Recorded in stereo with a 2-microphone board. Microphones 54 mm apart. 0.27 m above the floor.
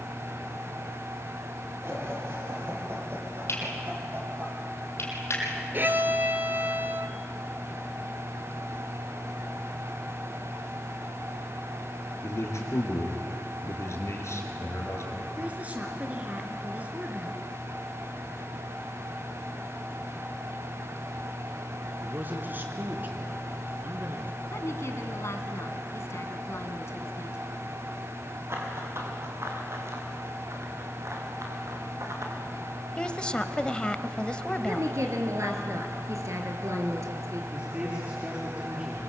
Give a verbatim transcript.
He lives for Lord with his niece and her husband. Where's the shop for the hat and for this wardrobe? It wasn't to school, Kate. I'm gonna... Let me give him the last knock. He staggered blindly to his feet. Here's the shop for the hat and for this wardrobe. Let me give him the last knock. He staggered blindly to his feet. His face is got attention.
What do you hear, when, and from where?
1.8 s laughter: 55° right (ahead or behind), 8 m; by 4.5 s 40° right (ahead or behind), 7 m
3.5 s cutlery clinking: 55° left (ahead or behind), 6 m
5.7 s a violin: 40° right (ahead or behind), 1.1 m
12.2 s a man speaking: 60° left (ahead or behind), 4.5 m
15.4 s a woman speaking: 25° right (ahead or behind), 3 m
22.0 s a man speaking: 40° right (ahead or behind), 3.5 m
24.5 s a woman speaking: 60° left (ahead or behind), 2.5 m
28.5 s running footsteps: 50° right (ahead or behind), 6.5 m; by 32.3 s 70° right (ahead or behind), 5.5 m
33.0 s a woman speaking: 20° left (ahead or behind), 1.0 m
34.7 s a woman speaking: 70° right (ahead or behind), 3.5 m
37.5 s a man speaking: 25° right (ahead or behind), 6 m